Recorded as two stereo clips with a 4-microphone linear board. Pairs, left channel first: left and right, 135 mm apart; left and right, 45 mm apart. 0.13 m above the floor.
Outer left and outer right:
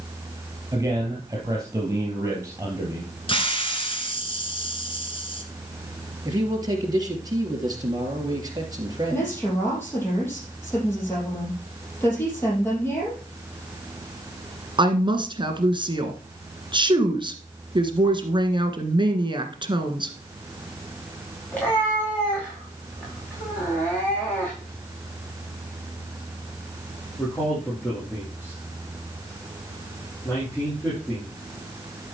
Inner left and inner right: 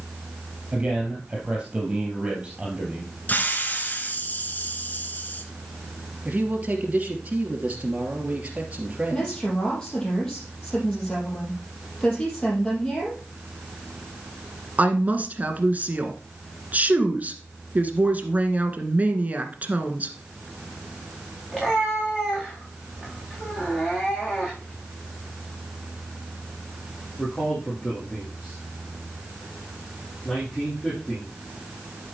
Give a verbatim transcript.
Again, I press the lean ribs underneath. If you will take a dish of tea with us tomorrow, we expect some friends. Mister Rossiter's, said Missus Evelyn. Does he send them here? I must have Lucille. Choose. His voice rang out in maniac tones. Recalled from Philippines. nineteen fifteen.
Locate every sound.
0.7 s a man speaking: 20° right (ahead or behind), 3 m
3.3 s a hiss: 40° left (ahead or behind), 1.7 m
6.2 s a man speaking: 30° right (ahead or behind), 3 m
9.1 s a woman speaking: 15° left (ahead or behind), 4.5 m
14.8 s a woman speaking: 35° right (ahead or behind), 1.4 m
21.5 s a cat meowing: 10° left (ahead or behind), 5 m
27.2 s a man speaking: 15° left (ahead or behind), 5.5 m